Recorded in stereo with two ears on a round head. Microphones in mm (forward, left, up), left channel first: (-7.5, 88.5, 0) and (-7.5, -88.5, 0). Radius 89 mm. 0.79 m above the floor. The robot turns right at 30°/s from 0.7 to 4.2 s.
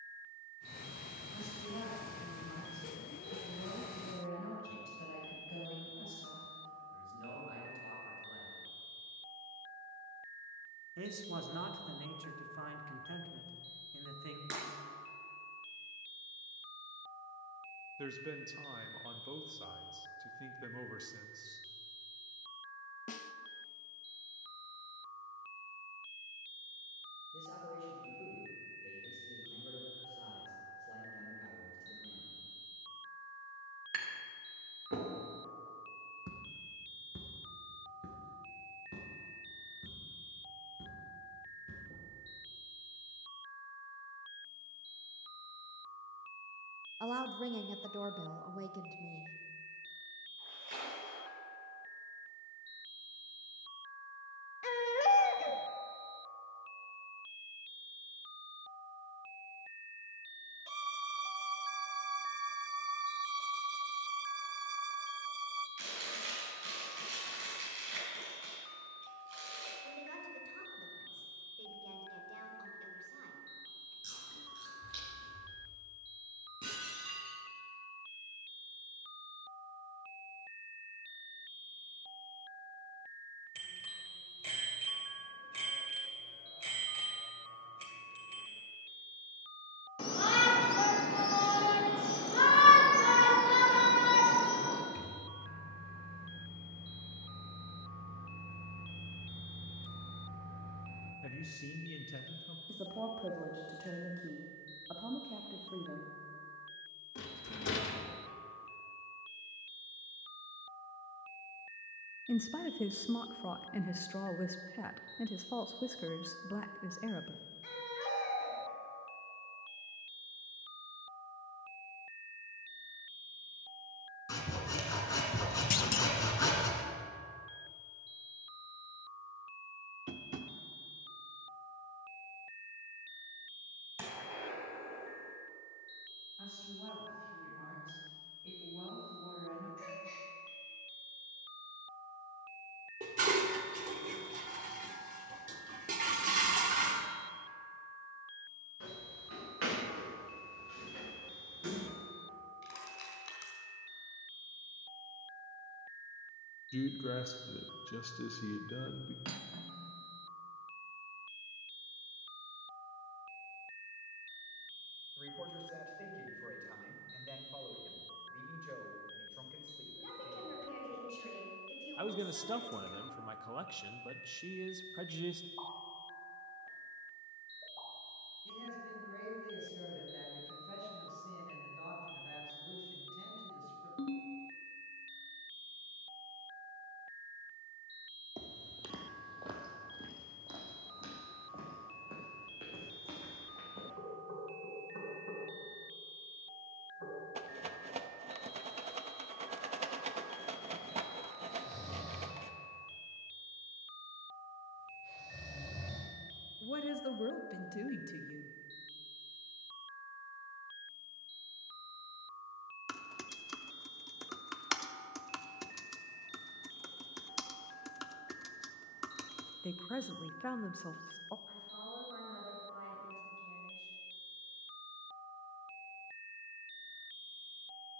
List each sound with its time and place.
1.3 s a woman speaking: 40° left, 4 m; by 6.8 s 125° left, 4 m
6.9 s a man speaking: 75° right (ahead or behind), 5 m
11.0 s a man speaking: 70° right (ahead or behind), 1.5 m
14.5 s breaking glass: 65° right (ahead or behind), 4 m
18.0 s a man speaking: 20° right (ahead or behind), 0.9 m
23.1 s a snare drum: 40° left (ahead or behind), 0.5 m
27.3 s a man speaking: 35° left (ahead or behind), 3.5 m
33.9 s tapping: 70° right (ahead or behind), 2.5 m
36.3 s footsteps: 65° right (ahead or behind), 2 m; by 41.8 s 45° right (ahead or behind), 8 m
41.9 s a thud: 35° left (ahead or behind), 4.5 m
47.0 s a woman speaking: 20° right (ahead or behind), 0.6 m
50.4 s a splash: 45° right (ahead or behind), 6 m
54.6 s a baby crying: 35° left (ahead or behind), 0.8 m
60.7 s a violin: 20° right (ahead or behind), 0.8 m
65.8 s chewing: 70° right (ahead or behind), 4.5 m
69.8 s a woman speaking: 60° right (ahead or behind), 3 m
74.0 s chewing: 70° right (ahead or behind), 6.5 m
76.6 s dishes clattering: 25° right (ahead or behind), 5 m
83.5 s a bicycle bell: 30° right (ahead or behind), 2.5 m
90.0 s a shout: 25° left (ahead or behind), 2 m
95.0 s a microwave: 60° left (ahead or behind), 2.5 m
101.2 s a man speaking: 50° left (ahead or behind), 0.8 m
102.7 s a woman speaking: 15° right (ahead or behind), 1.1 m
107.2 s a rattle: 65° left (ahead or behind), 2 m
112.3 s a woman speaking: 10° left (ahead or behind), 0.6 m
117.6 s a baby crying: 40° left (ahead or behind), 4.5 m
124.3 s sawing: 20° left (ahead or behind), 2.5 m
125.7 s a clunk: 45° left (ahead or behind), 0.5 m
130.1 s tapping: 40° right (ahead or behind), 0.7 m
134.0 s a gunshot: 15° right (ahead or behind), 3.5 m
136.4 s a woman speaking: 10° right (ahead or behind), 4.5 m
139.8 s a gasp: 5° left (ahead or behind), 5.5 m
143.0 s dishes clattering: 40° right (ahead or behind), 1.2 m
148.8 s footsteps: 80° right, 6.5 m; by 151.9 s 65° right (ahead or behind), 8 m
152.6 s crushing: 60° left (ahead or behind), 3.5 m
156.7 s a man speaking: 30° left (ahead or behind), 0.6 m
159.2 s cutlery clinking: 85° right, 0.9 m
165.2 s a man speaking: 5° right (ahead or behind), 3.5 m
170.0 s a woman speaking: 40° left (ahead or behind), 5 m
172.0 s a man speaking: 20° right (ahead or behind), 0.5 m
175.6 s a pop: 10° left (ahead or behind), 4.5 m
178.4 s a man speaking: 40° right (ahead or behind), 5 m
184.0 s a ringtone: 60° left (ahead or behind), 0.7 m
188.4 s footsteps: 20° right (ahead or behind), 1.3 m; by 193.9 s 30° right (ahead or behind), 4.5 m
194.0 s knocking: 65° right (ahead or behind), 4.5 m
197.3 s a rattle: 35° right (ahead or behind), 0.8 m
201.5 s snoring: centre (ahead or behind), 3 m
206.6 s a woman speaking: 50° left (ahead or behind), 0.8 m
212.9 s typing on a keyboard: centre (ahead or behind), 0.6 m
219.6 s a woman speaking: 10° left (ahead or behind), 0.5 m
221.5 s a woman speaking: 65° right (ahead or behind), 5 m